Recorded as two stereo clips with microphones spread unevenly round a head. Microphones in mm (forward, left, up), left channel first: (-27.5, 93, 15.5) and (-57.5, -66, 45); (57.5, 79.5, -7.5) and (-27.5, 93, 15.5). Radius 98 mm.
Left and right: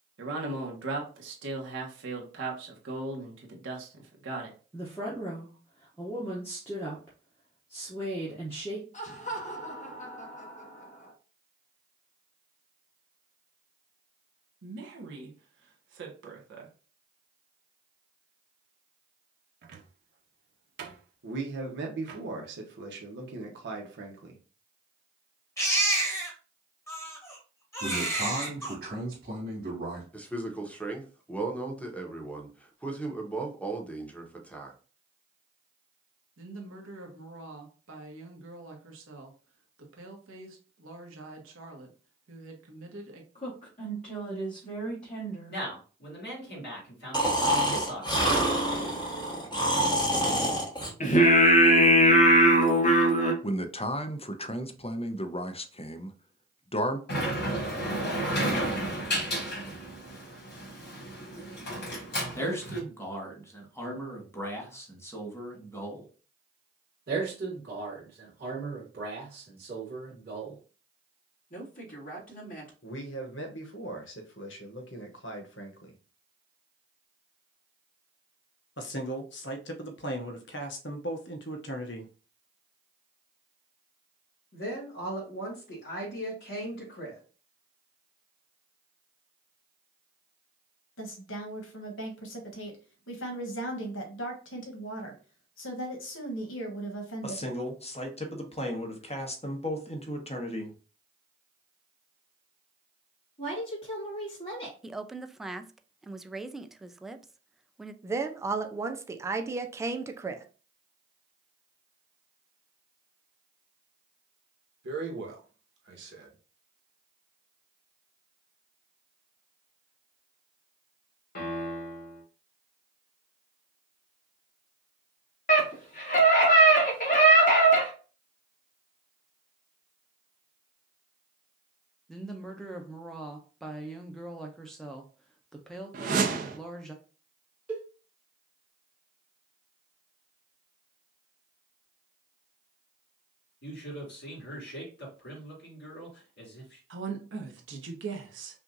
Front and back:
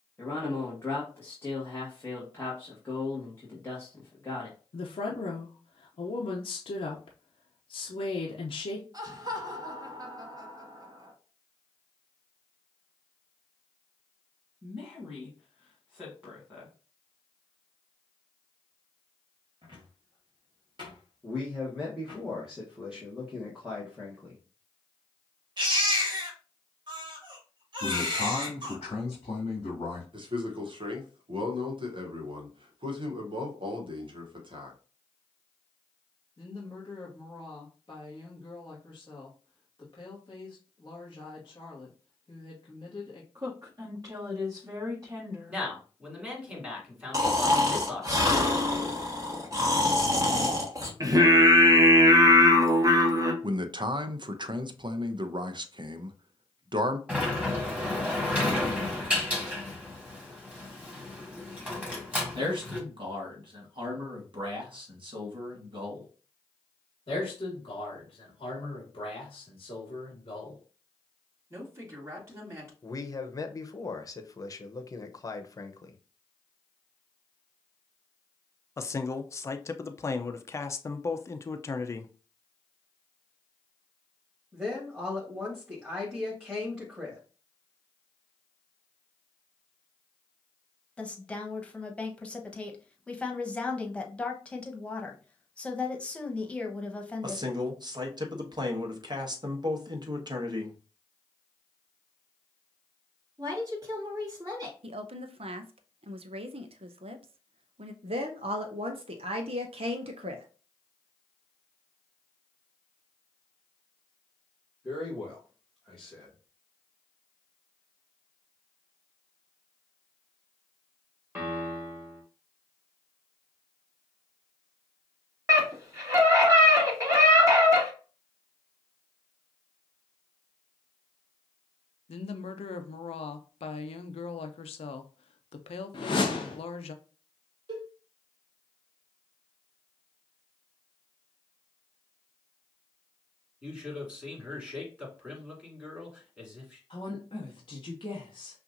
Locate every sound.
0.2 s a man speaking: 90° right, 1.2 m
4.7 s a woman speaking: 5° right, 0.7 m
8.9 s laughter: 125° left, 1.6 m
14.6 s a woman speaking: 105° right, 1.9 m
19.6 s a cupboard door: 120° right, 1.0 m
21.2 s a man speaking: 105° right, 1.1 m
25.6 s a baby crying: 155° left, 1.6 m
27.8 s a man speaking: 55° right, 2.5 m
30.1 s a man speaking: 165° left, 1.1 m
36.4 s a woman speaking: 80° right, 1.3 m
43.4 s a woman speaking: 125° left, 1.9 m
45.5 s a man speaking: 100° left, 3 m
47.1 s snoring: 145° left, 1.3 m
51.0 s singing: 125° left, 1.0 m
53.4 s a man speaking: 135° left, 0.7 m
57.1 s a sliding door: 95° left, 2 m
62.4 s a man speaking: 155° left, 1.7 m
67.1 s a man speaking: 55° right, 1.9 m
71.5 s a woman speaking: 120° left, 2.5 m
72.8 s a man speaking: 45° left, 0.9 m
78.8 s a man speaking: 55° left, 0.6 m
84.5 s a woman speaking: 100° left, 2 m
91.0 s a woman speaking: 70° left, 1.2 m
97.2 s a man speaking: 130° left, 1.3 m
103.4 s a woman speaking: 135° left, 2.5 m
104.8 s a woman speaking: 170° left, 0.5 m
108.0 s a woman speaking: 175° right, 0.7 m
114.8 s a man speaking: 105° right, 1.4 m
121.3 s a piano: 105° left, 2 m
125.5 s a scream: 120° left, 2.5 m
132.1 s a woman speaking: 10° right, 0.6 m
135.9 s a whoosh: 50° right, 0.6 m
137.7 s a cowbell: 175° right, 1.1 m
143.6 s a man speaking: 100° left, 3 m
146.9 s a woman speaking: 70° right, 1.0 m